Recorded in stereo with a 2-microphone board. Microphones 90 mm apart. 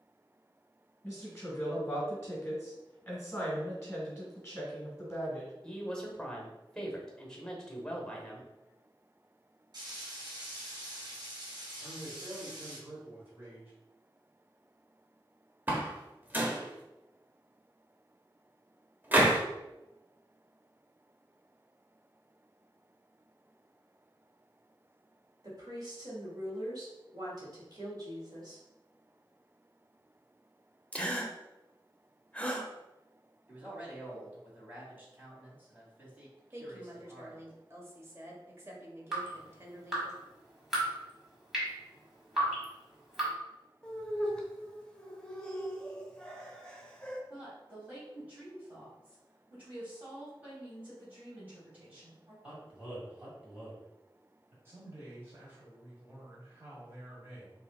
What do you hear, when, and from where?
1.0 s a woman speaking: 10° left (ahead or behind), 1.4 m
5.6 s a woman speaking: 5° left (ahead or behind), 1.0 m
9.7 s frying: 50° right (ahead or behind), 2 m
11.8 s a man speaking: 25° right (ahead or behind), 1.3 m
15.7 s a door slam: 20° right (ahead or behind), 0.8 m
25.4 s a woman speaking: 45° right (ahead or behind), 1.9 m
30.9 s a gasp: 15° left (ahead or behind), 0.5 m
33.5 s a man speaking: 20° right (ahead or behind), 1.8 m
36.5 s a woman speaking: 30° right (ahead or behind), 1.0 m
39.1 s dripping: 5° right (ahead or behind), 1.7 m
43.8 s laughter: 10° left (ahead or behind), 1.0 m
47.3 s a woman speaking: 20° right (ahead or behind), 1.7 m
52.4 s a man speaking: 15° right (ahead or behind), 2 m
54.6 s a man speaking: 30° right (ahead or behind), 1.3 m